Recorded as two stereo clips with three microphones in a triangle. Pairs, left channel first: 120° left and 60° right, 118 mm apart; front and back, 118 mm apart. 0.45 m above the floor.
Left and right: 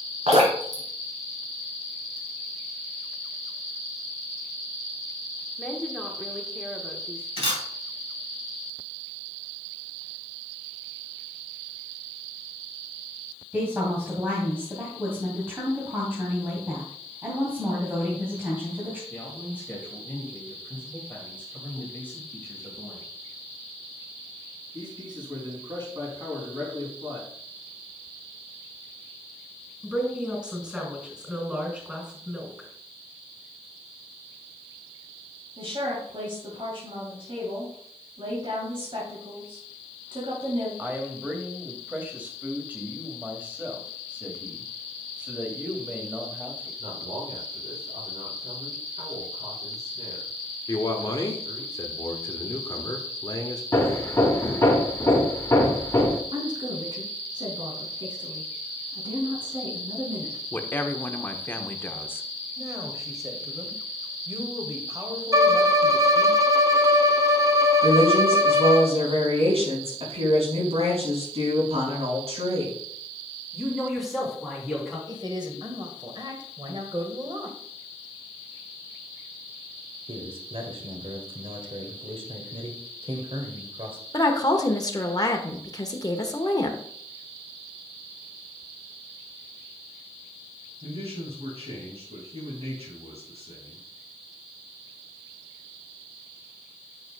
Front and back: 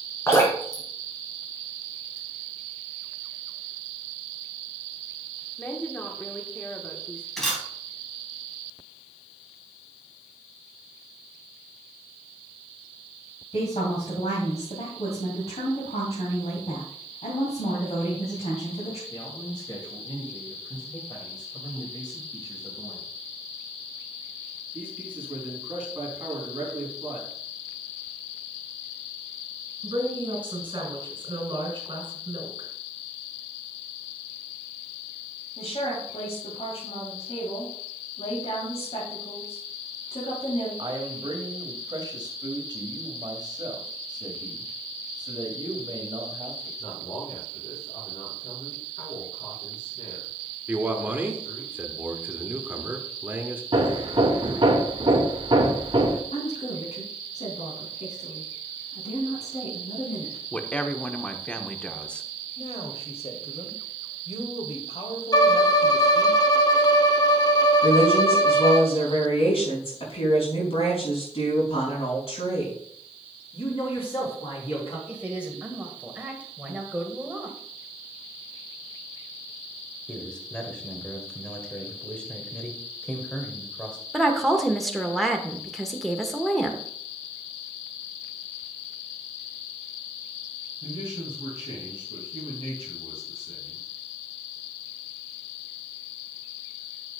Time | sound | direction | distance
0.3 | dripping | 65° right | 3.5 m
5.6 | a woman speaking | 50° left | 1.1 m
7.4 | a camera shutter | 90° right | 3.5 m
13.5 | a woman speaking | 10° left | 2.5 m
19.1 | a man speaking | 50° left | 2.5 m
24.7 | a man speaking | 105° right | 4.5 m
29.8 | a woman speaking | 135° right | 5 m
35.6 | a woman speaking | 20° right | 3.5 m
40.8 | a man speaking | 135° right | 2 m
46.8 | a man speaking | 35° right | 5 m
50.7 | a man speaking | 120° left | 1.3 m
53.7 | hammering | 175° left | 1.2 m
56.3 | a woman speaking | 15° right | 3.5 m
60.5 | a woman speaking | 70° left | 0.8 m
62.6 | a woman speaking | 5° right | 2 m
65.3 | a violin | 25° right | 0.7 m
67.8 | a woman speaking | 30° right | 4.5 m
73.5 | a man speaking | 30° left | 5 m
75.1 | a woman speaking | 105° right | 1.9 m
80.1 | a man speaking | 80° right | 1.8 m
84.1 | a woman speaking | 85° left | 1.0 m
90.8 | a man speaking | 35° right | 3.5 m